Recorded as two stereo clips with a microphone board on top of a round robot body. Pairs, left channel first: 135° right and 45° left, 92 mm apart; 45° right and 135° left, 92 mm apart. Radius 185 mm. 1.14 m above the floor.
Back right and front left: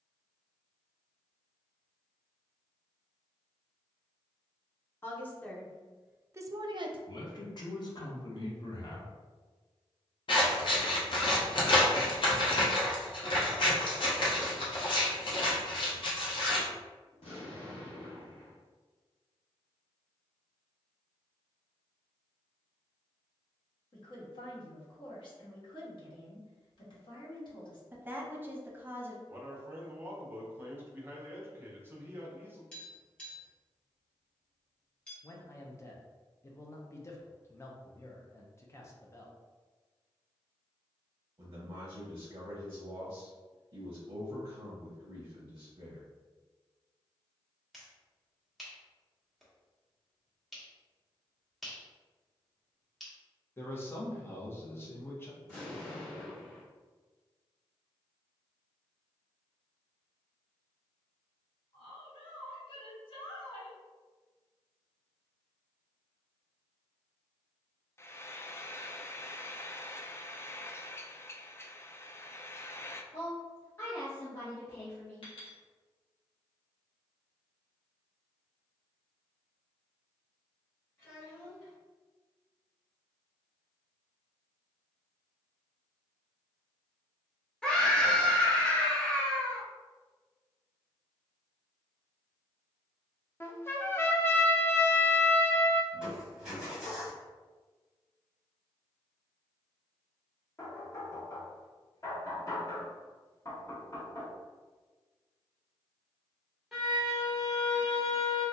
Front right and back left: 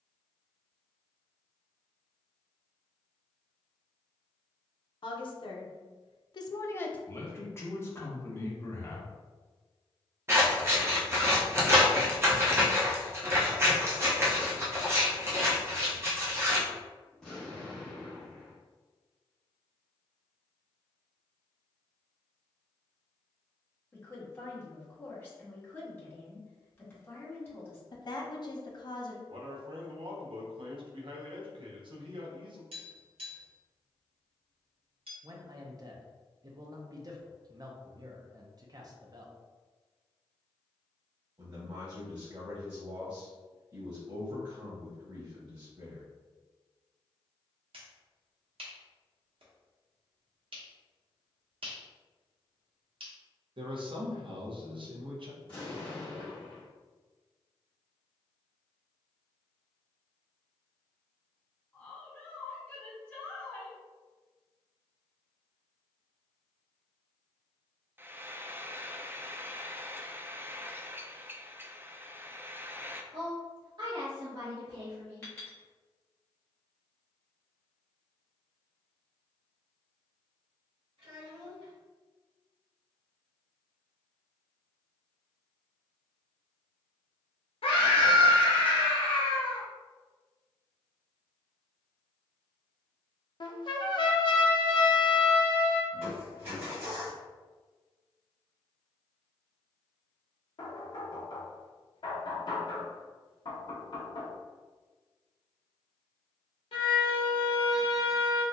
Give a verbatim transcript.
August third. This morning I. T- Left it to its company, perhaps. We couldn't find you, of course, and we couldn't get in, but the fireman told us that that which is the cause of. But our friend the Wogglebug claims to be highly educated, so he ought easily. When I am dead, it will not be difficult to melt the mirror and to cast the bell. When the miser discovered his loss, he was overcome with grief and despair. There are some houses in which Oh no, I'm gonna die! Oh, I'd ask somebody to pay for me. Honey?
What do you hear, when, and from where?
5.0 s a woman speaking: 70° right, 0.9 m; by 7.0 s 30° left, 0.6 m
7.1 s a man speaking: 105° right, 0.9 m
10.3 s scissors: 160° right, 0.8 m
17.1 s an explosion: 130° right, 0.5 m
23.9 s a woman speaking: 110° right, 1.4 m
27.9 s a woman speaking: 20° right, 0.8 m
29.3 s a man speaking: 110° left, 0.9 m
32.7 s tapping: 145° left, 1.0 m
35.2 s a man speaking: 170° left, 0.6 m
41.4 s a man speaking: 90° left, 0.9 m
47.7 s a finger snap: 135° left, 1.1 m
53.6 s a man speaking: 160° left, 0.9 m
55.4 s an explosion: 75° right, 1.7 m
61.7 s a woman speaking: 120° right, 1.3 m
68.0 s frying: 175° right, 0.5 m
73.1 s a woman speaking: 165° left, 1.0 m
75.2 s a clink: 110° right, 1.1 m
81.0 s a child speaking: 165° left, 0.9 m
87.6 s a scream: 55° right, 1.0 m
93.4 s a trumpet: 70° right, 0.6 m
95.9 s crushing: 125° left, 1.4 m
100.6 s knocking: 80° right, 0.8 m
106.7 s a violin: 45° right, 0.7 m